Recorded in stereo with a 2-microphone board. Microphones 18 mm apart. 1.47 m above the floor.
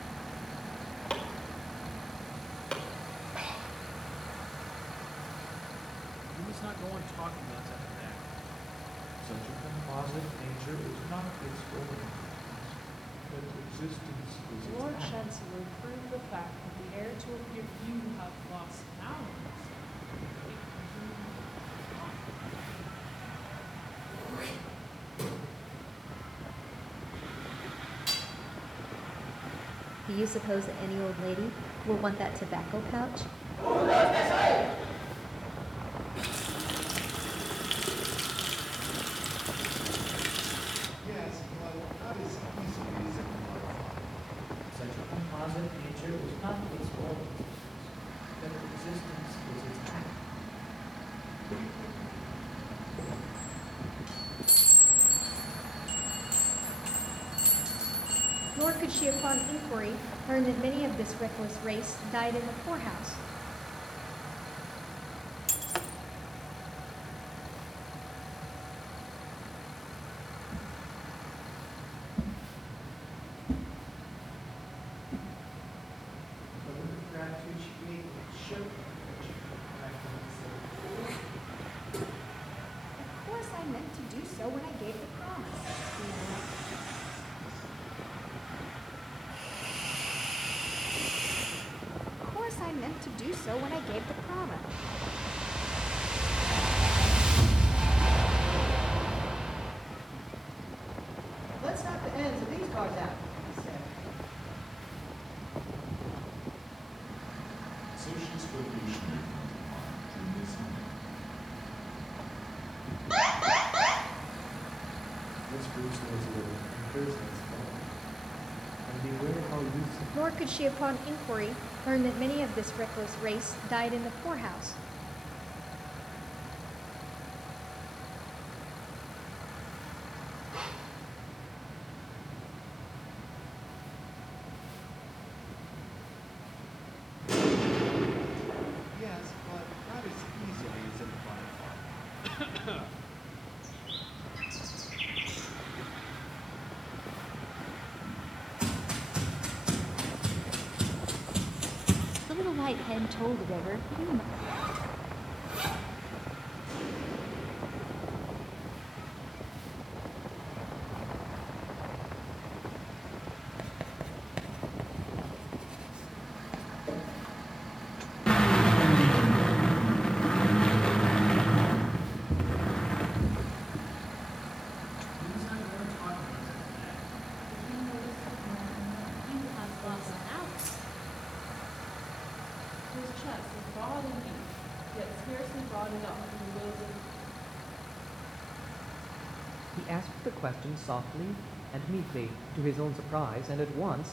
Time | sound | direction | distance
1.1 | chopping | 80° left | 1.8 m
3.4 | breathing | 70° right (ahead or behind) | 1.3 m
6.3 | a man speaking | 30° right (ahead or behind) | 1.1 m
9.2 | a man speaking | 80° left | 2 m
14.7 | a woman speaking | 75° right (ahead or behind) | 1.3 m
17.7 | a woman speaking | 5° right (ahead or behind) | 2 m
24.1 | throat clearing | 20° right (ahead or behind) | 6 m
28.1 | hammering | centre (ahead or behind) | 3.5 m
30.1 | a woman speaking | 75° right (ahead or behind) | 0.5 m
33.6 | a shout | 15° left (ahead or behind) | 4 m
36.2 | a running tap | 5° left (ahead or behind) | 0.9 m
41.0 | a man speaking | 15° right (ahead or behind) | 6.5 m
44.7 | a man speaking | centre (ahead or behind) | 5 m
51.3 | a child speaking | 35° right (ahead or behind) | 1.2 m
53.0 | a chime | 55° right (ahead or behind) | 4.5 m
58.6 | a woman speaking | 75° right (ahead or behind) | 0.8 m
65.5 | breaking glass | centre (ahead or behind) | 0.6 m
70.5 | a whoosh | 60° left (ahead or behind) | 1.1 m
76.5 | a man speaking | 5° left (ahead or behind) | 4 m
80.7 | throat clearing | 25° left (ahead or behind) | 7 m
83.0 | a woman speaking | 20° right (ahead or behind) | 1.9 m
85.5 | a toilet flushing | 10° right (ahead or behind) | 7 m
89.3 | a hiss | 15° right (ahead or behind) | 7 m
92.1 | a woman speaking | 40° left (ahead or behind) | 0.8 m
94.7 | a whoosh | 70° right (ahead or behind) | 2.5 m
101.6 | a man speaking | 85° right | 3 m
107.9 | a man speaking | 15° right (ahead or behind) | 4 m
113.1 | an alarm | 55° right (ahead or behind) | 3 m
115.5 | a man speaking | 10° left (ahead or behind) | 2 m
120.1 | a woman speaking | 75° right (ahead or behind) | 0.7 m
130.5 | breathing | 50° right (ahead or behind) | 0.7 m
137.3 | an explosion | 25° left (ahead or behind) | 2.5 m
138.9 | a man speaking | 75° left (ahead or behind) | 1.6 m
142.2 | a cough | 50° left (ahead or behind) | 1.1 m
143.6 | a bird | 10° right (ahead or behind) | 5.5 m
148.0 | footsteps | 65° right (ahead or behind) | 4 m
152.3 | a woman speaking | 50° right (ahead or behind) | 0.6 m
154.3 | a zipper | 70° right (ahead or behind) | 3 m
156.7 | an explosion | 30° left (ahead or behind) | 3 m
163.6 | writing | 70° right (ahead or behind) | 0.9 m
166.9 | dripping | 80° right | 3 m
168.3 | a drill | 60° left (ahead or behind) | 1.5 m
175.2 | a man speaking | 25° right (ahead or behind) | 8 m
177.5 | a woman speaking | 5° right (ahead or behind) | 6 m
179.2 | a woman speaking | 45° right (ahead or behind) | 1.3 m
180.6 | a dropped coin | 30° right (ahead or behind) | 7.5 m
182.9 | a woman speaking | 35° left (ahead or behind) | 3 m
189.8 | a man speaking | 60° right (ahead or behind) | 0.5 m